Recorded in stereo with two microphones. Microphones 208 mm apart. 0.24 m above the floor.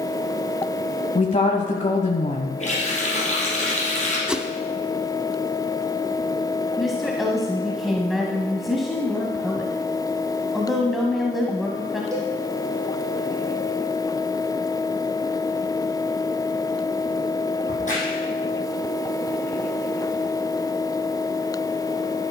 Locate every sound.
1.1 s a woman speaking: 35° left (ahead or behind), 1.3 m
2.6 s a running tap: 35° left (ahead or behind), 5 m
4.3 s a whoosh: 5° right (ahead or behind), 0.8 m
6.8 s a woman speaking: centre (ahead or behind), 1.5 m
12.1 s a cowbell: 15° right (ahead or behind), 5 m
17.7 s a crack: 35° left (ahead or behind), 6.5 m